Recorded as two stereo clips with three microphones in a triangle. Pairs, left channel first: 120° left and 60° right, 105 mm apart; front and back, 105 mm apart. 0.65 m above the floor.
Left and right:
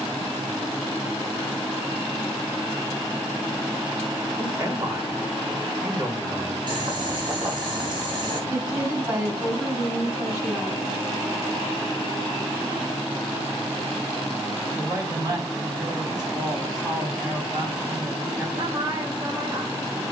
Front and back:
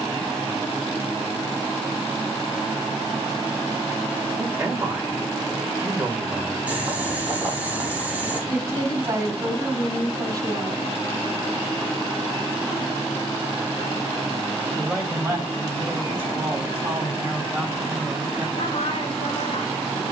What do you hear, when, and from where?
4.4 s a man speaking: 110° right, 2.5 m
6.7 s boiling: 105° right, 2.5 m
8.5 s a woman speaking: 120° right, 4.5 m
14.7 s a man speaking: 110° right, 4.5 m
18.6 s a woman speaking: 10° right, 2 m